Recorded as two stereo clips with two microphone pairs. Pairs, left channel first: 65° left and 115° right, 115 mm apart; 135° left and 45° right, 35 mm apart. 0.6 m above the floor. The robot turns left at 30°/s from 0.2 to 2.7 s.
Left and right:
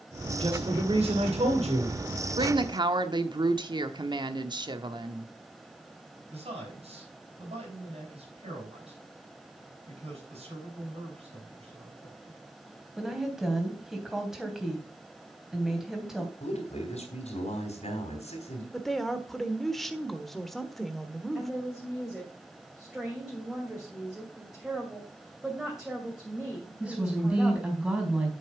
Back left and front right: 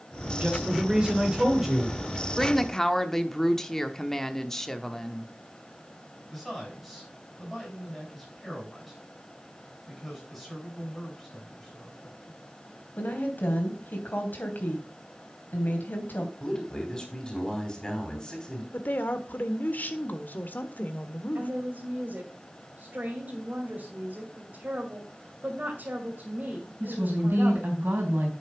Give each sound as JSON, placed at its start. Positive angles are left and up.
{"t": 0.4, "sound": "a man speaking", "azimuth_deg": -85, "distance_m": 2.0}
{"t": 2.4, "sound": "a woman speaking", "azimuth_deg": -135, "distance_m": 1.0}
{"t": 6.3, "sound": "a man speaking", "azimuth_deg": -135, "distance_m": 5.5}
{"t": 13.0, "sound": "a woman speaking", "azimuth_deg": 160, "distance_m": 3.0}
{"t": 16.4, "sound": "a man speaking", "azimuth_deg": 65, "distance_m": 4.0}
{"t": 18.7, "sound": "a woman speaking", "azimuth_deg": 155, "distance_m": 1.4}
{"t": 21.4, "sound": "a woman speaking", "azimuth_deg": -30, "distance_m": 2.5}
{"t": 26.8, "sound": "a woman speaking", "azimuth_deg": -35, "distance_m": 4.0}